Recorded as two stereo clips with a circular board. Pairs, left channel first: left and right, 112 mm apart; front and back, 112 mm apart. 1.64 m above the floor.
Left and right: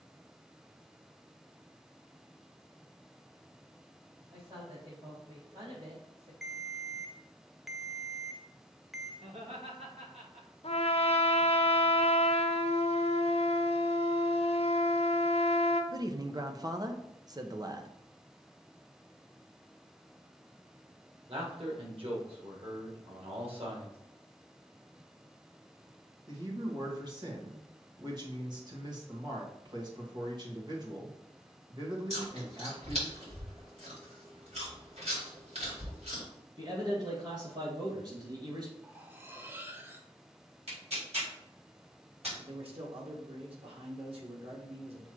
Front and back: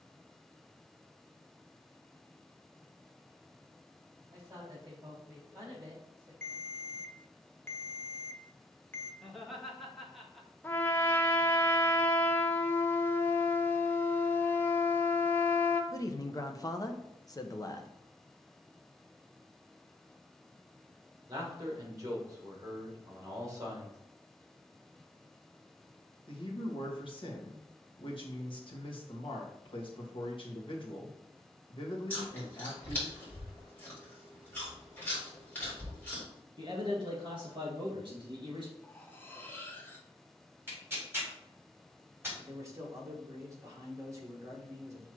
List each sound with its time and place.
4.3 s a woman speaking: 120° right, 3.5 m
6.4 s a ringtone: 5° right, 0.5 m
9.2 s laughter: 90° right, 1.7 m
10.6 s a trumpet: 70° left, 0.6 m
15.9 s a man speaking: 45° right, 0.7 m
21.3 s a man speaking: 120° right, 2.0 m
26.3 s a man speaking: 40° right, 1.8 m
32.1 s chewing: 75° right, 3 m
36.6 s a man speaking: 135° right, 2.5 m
38.8 s cutlery clinking: 45° right, 0.8 m
40.7 s tearing paper: 110° right, 3 m
42.4 s a man speaking: 120° right, 1.8 m